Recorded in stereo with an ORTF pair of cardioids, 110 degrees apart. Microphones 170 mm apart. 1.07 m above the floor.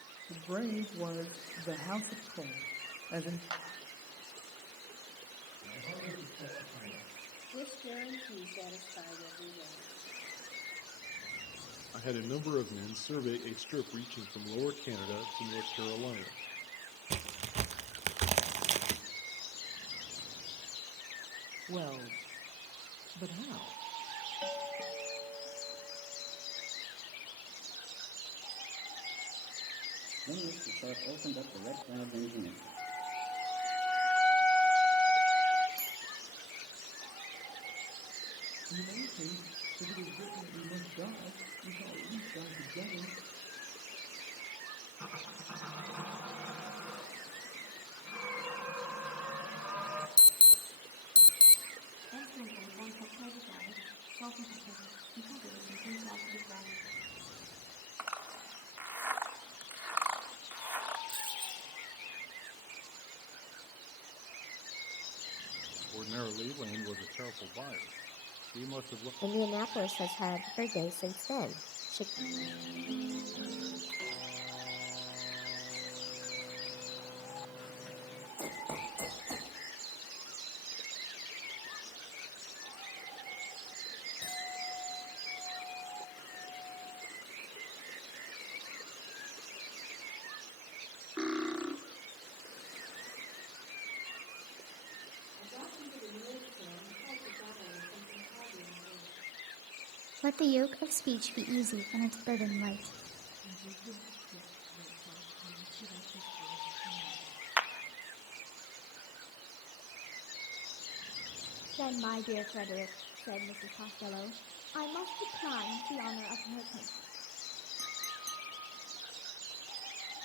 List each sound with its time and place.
0.3 s a woman speaking: 10° right, 1.6 m
3.5 s a clap: 30° right, 5.5 m
5.6 s a man speaking: 60° right, 7.5 m
7.5 s a woman speaking: 25° left, 2 m
11.9 s a man speaking: 50° left, 0.8 m
17.1 s a crack: 40° right, 0.7 m
21.7 s a woman speaking: 45° right, 1.0 m
24.4 s a doorbell: 5° right, 2.5 m
30.3 s a man speaking: 45° right, 1.4 m
32.8 s a flute: 5° left, 1.4 m
35.8 s a microwave: 20° right, 0.8 m
38.7 s a man speaking: 60° right, 1.7 m
45.0 s sawing: 5° right, 10 m
50.2 s an alarm: 5° left, 1.0 m
52.1 s a woman speaking: 10° right, 9.5 m
58.0 s a zipper: 10° right, 1.4 m
61.1 s a dropped coin: 30° right, 1.3 m
65.9 s a man speaking: 10° right, 0.8 m
69.2 s a woman speaking: 20° left, 0.5 m
72.2 s a guitar: 70° right, 6 m
73.9 s a microwave: straight ahead, 3 m
78.4 s running footsteps: 15° right, 4.5 m
84.2 s a clink: 25° left, 4.5 m
91.2 s cutlery clinking: 5° right, 1.4 m
95.4 s a woman speaking: 30° right, 4 m
100.2 s a woman speaking: 65° right, 0.6 m
103.4 s a woman speaking: 15° right, 9.5 m
107.6 s a clap: 10° right, 1.4 m
111.8 s a woman speaking: 70° left, 0.6 m
117.8 s a clink: 20° right, 1.6 m